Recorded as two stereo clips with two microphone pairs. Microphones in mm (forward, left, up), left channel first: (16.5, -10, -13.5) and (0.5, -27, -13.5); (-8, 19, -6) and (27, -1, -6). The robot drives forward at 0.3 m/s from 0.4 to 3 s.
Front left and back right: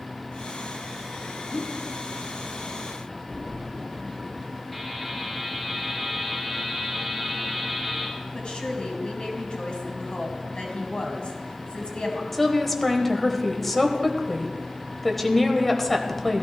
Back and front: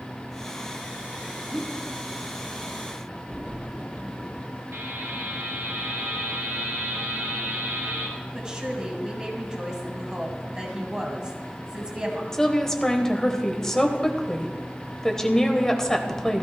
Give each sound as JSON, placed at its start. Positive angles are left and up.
{"t": 1.5, "sound": "a whoosh", "azimuth_deg": 40, "distance_m": 2.5}
{"t": 3.3, "sound": "a splash", "azimuth_deg": 90, "distance_m": 4.5}
{"t": 4.7, "sound": "a buzzer", "azimuth_deg": -35, "distance_m": 3.5}
{"t": 8.3, "sound": "a woman speaking", "azimuth_deg": 35, "distance_m": 2.0}
{"t": 12.3, "sound": "a woman speaking", "azimuth_deg": 100, "distance_m": 1.4}